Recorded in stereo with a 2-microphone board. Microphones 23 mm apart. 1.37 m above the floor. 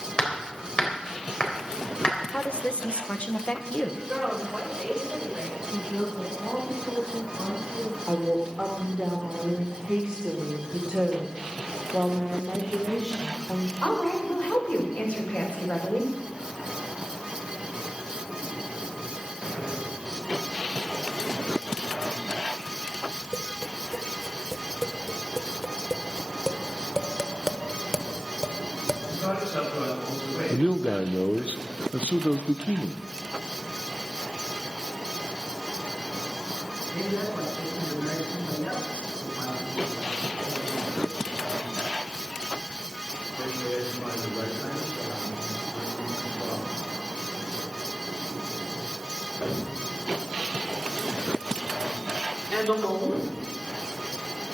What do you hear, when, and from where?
0.2 s hammering: 40° left (ahead or behind), 3.5 m
2.3 s a woman speaking: 75° left (ahead or behind), 1.2 m
4.0 s a woman speaking: 25° right (ahead or behind), 5.5 m
5.7 s a woman speaking: 5° right (ahead or behind), 9.5 m
8.1 s a woman speaking: 60° right (ahead or behind), 1.7 m
13.8 s a woman speaking: 80° left, 5 m
19.4 s a gunshot: 15° left (ahead or behind), 6.5 m
23.3 s tapping: 25° right (ahead or behind), 1.1 m
29.1 s a man speaking: 10° right (ahead or behind), 7 m
30.5 s a man speaking: 70° right (ahead or behind), 0.7 m
36.9 s a man speaking: 75° left (ahead or behind), 6 m
43.4 s a man speaking: 75° left (ahead or behind), 7 m
49.4 s a cupboard door: 85° left, 7 m
52.5 s a woman speaking: 70° left (ahead or behind), 4 m